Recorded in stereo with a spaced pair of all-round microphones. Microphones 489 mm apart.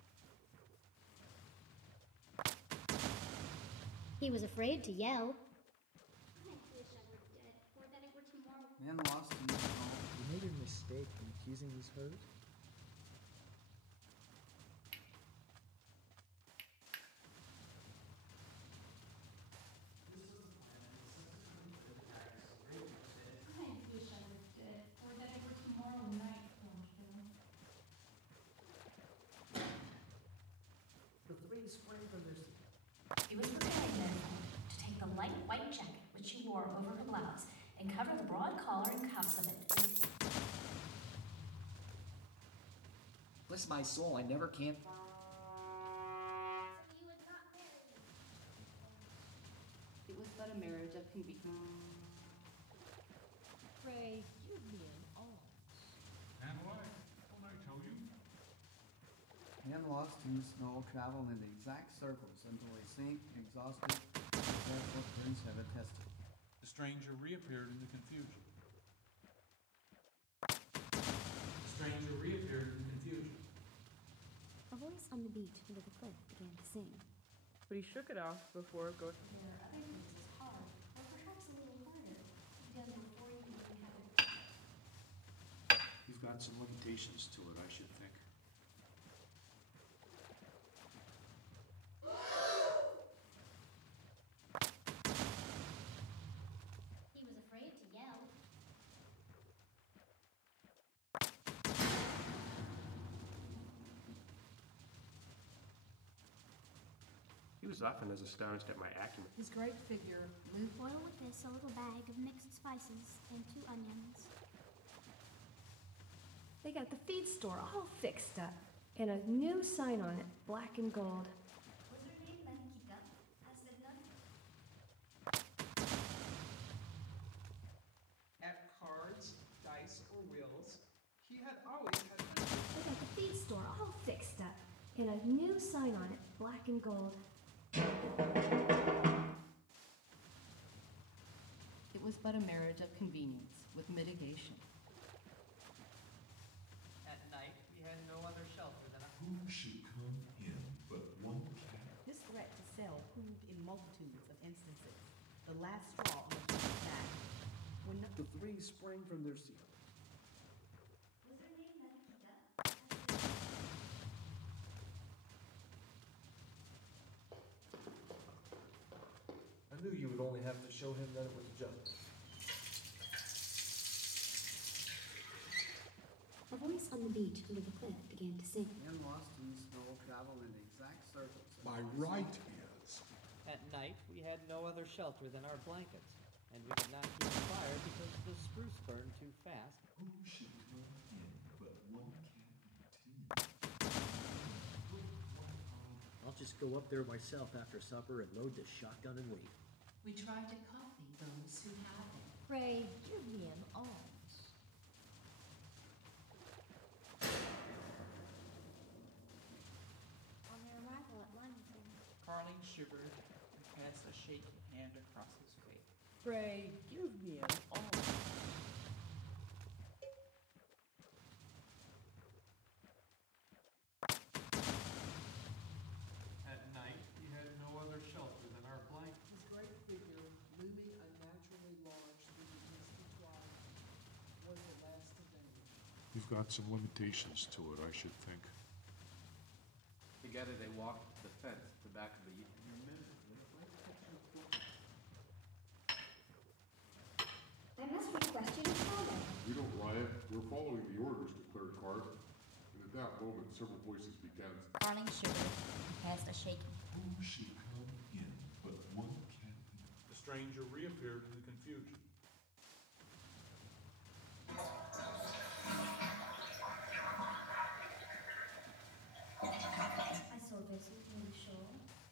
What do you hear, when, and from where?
4.2 s a woman speaking: 15° left (ahead or behind), 0.8 m
6.3 s a woman speaking: 25° right (ahead or behind), 3 m
8.8 s a man speaking: 50° left (ahead or behind), 1.5 m
10.1 s a man speaking: 20° right (ahead or behind), 0.8 m
14.9 s cutlery clinking: 50° right (ahead or behind), 0.9 m
20.1 s a man speaking: 50° right (ahead or behind), 6 m
23.4 s a woman speaking: 70° left (ahead or behind), 7 m
29.5 s a gunshot: 10° right (ahead or behind), 9.5 m
31.3 s a man speaking: 35° right (ahead or behind), 6.5 m
33.3 s a woman speaking: 50° right (ahead or behind), 6 m
38.8 s a dropped coin: 60° right (ahead or behind), 0.8 m
43.5 s a man speaking: 35° left (ahead or behind), 1.4 m
44.8 s a trumpet: 15° right (ahead or behind), 8 m
46.7 s a woman speaking: 55° left (ahead or behind), 6.5 m
50.1 s a woman speaking: centre (ahead or behind), 3.5 m
51.4 s a piano: 85° left, 7.5 m
53.8 s a man speaking: 35° right (ahead or behind), 1.3 m
56.4 s a man speaking: 85° left, 8 m
59.6 s a man speaking: 65° left (ahead or behind), 0.9 m
66.6 s a man speaking: 75° left (ahead or behind), 1.2 m
71.6 s a man speaking: 30° right (ahead or behind), 9.5 m
74.7 s a woman speaking: 5° right (ahead or behind), 1.0 m
77.7 s a woman speaking: 5° right (ahead or behind), 0.7 m
79.2 s a woman speaking: 45° right (ahead or behind), 6 m
84.2 s hammering: 65° right (ahead or behind), 1.0 m
86.1 s a man speaking: 45° left (ahead or behind), 1.7 m
92.0 s breathing: 45° left (ahead or behind), 7.5 m
97.1 s a woman speaking: 70° left (ahead or behind), 5 m
101.8 s a gunshot: 30° left (ahead or behind), 5.5 m
107.6 s a man speaking: 35° right (ahead or behind), 1.4 m
109.4 s a woman speaking: 55° right (ahead or behind), 1.3 m
110.8 s a woman speaking: 40° right (ahead or behind), 1.2 m
116.6 s a woman speaking: 5° right (ahead or behind), 1.4 m
121.9 s a woman speaking: 30° right (ahead or behind), 9 m
128.4 s a woman speaking: 50° left (ahead or behind), 3 m
132.8 s a woman speaking: 35° right (ahead or behind), 1.4 m
137.7 s knocking: 15° right (ahead or behind), 1.3 m
141.9 s a woman speaking: 50° left (ahead or behind), 1.1 m
147.0 s a man speaking: 80° left, 3 m
149.2 s a man speaking: 40° left (ahead or behind), 5 m
152.1 s a woman speaking: 50° right (ahead or behind), 1.3 m
158.2 s a man speaking: 20° left (ahead or behind), 1.5 m
161.2 s a woman speaking: 35° left (ahead or behind), 8 m
167.3 s running footsteps: 10° right (ahead or behind), 6 m
169.7 s a man speaking: 5° left (ahead or behind), 4 m
171.8 s a running tap: 20° left (ahead or behind), 2 m
176.5 s a woman speaking: 15° right (ahead or behind), 3 m
178.8 s a man speaking: 30° right (ahead or behind), 1.9 m
181.6 s a man speaking: 25° left (ahead or behind), 2 m
183.4 s a man speaking: 15° right (ahead or behind), 0.8 m
190.0 s a man speaking: 35° right (ahead or behind), 8 m
196.2 s a man speaking: 25° left (ahead or behind), 0.9 m
200.0 s a woman speaking: 25° right (ahead or behind), 5.5 m
202.5 s a man speaking: 35° right (ahead or behind), 1.5 m
207.2 s a gunshot: 30° left (ahead or behind), 1.4 m
210.5 s a woman speaking: 15° left (ahead or behind), 3 m
212.2 s a woman speaking: 80° right, 1.4 m
216.2 s a man speaking: 5° right (ahead or behind), 1.7 m
220.0 s a cowbell: 10° right (ahead or behind), 1.4 m
226.4 s a man speaking: 65° right (ahead or behind), 5 m
229.3 s a woman speaking: 60° right (ahead or behind), 2.5 m
236.1 s a man speaking: 50° left (ahead or behind), 0.6 m
240.2 s a man speaking: 5° left (ahead or behind), 2.5 m
242.5 s a man speaking: 45° left (ahead or behind), 2.5 m
244.5 s hammering: 45° left (ahead or behind), 2.5 m
247.8 s a woman speaking: 10° right (ahead or behind), 6 m
249.4 s a man speaking: 15° left (ahead or behind), 3 m
254.8 s a woman speaking: 55° right (ahead or behind), 1.3 m
256.9 s a man speaking: 80° left, 6.5 m
260.1 s a man speaking: 5° left (ahead or behind), 3.5 m
264.5 s a toilet flushing: 70° left (ahead or behind), 2.5 m
270.3 s a woman speaking: 75° left (ahead or behind), 7.5 m